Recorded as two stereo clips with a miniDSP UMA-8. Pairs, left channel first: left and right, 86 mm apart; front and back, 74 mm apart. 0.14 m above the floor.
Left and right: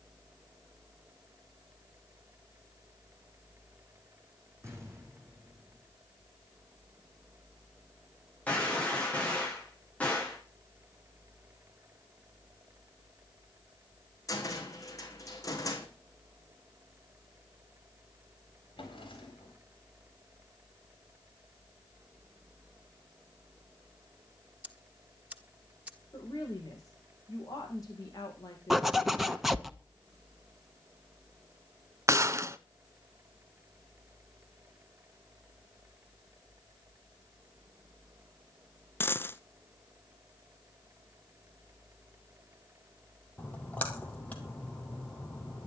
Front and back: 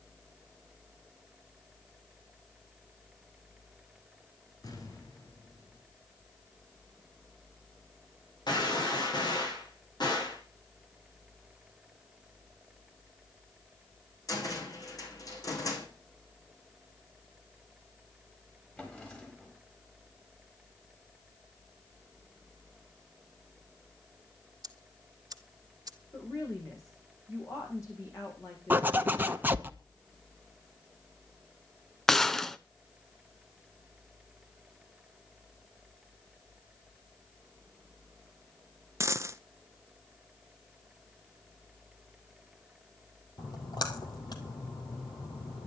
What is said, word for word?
But really, miss, you oughtn't to be out like this.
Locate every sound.
4.6 s an explosion: 35° right, 7.5 m
8.5 s a gunshot: 15° left, 10 m
14.3 s a cupboard door: 40° left, 3.5 m
18.8 s a drawer: 70° left, 8.5 m
24.6 s ticking: 160° right, 1.4 m
26.1 s a woman speaking: 40° left, 7.5 m
28.7 s a zipper: 175° right, 1.0 m
32.1 s a gunshot: 85° right, 0.8 m
39.0 s a dropped coin: 145° left, 0.6 m
43.4 s a splash: 15° left, 3 m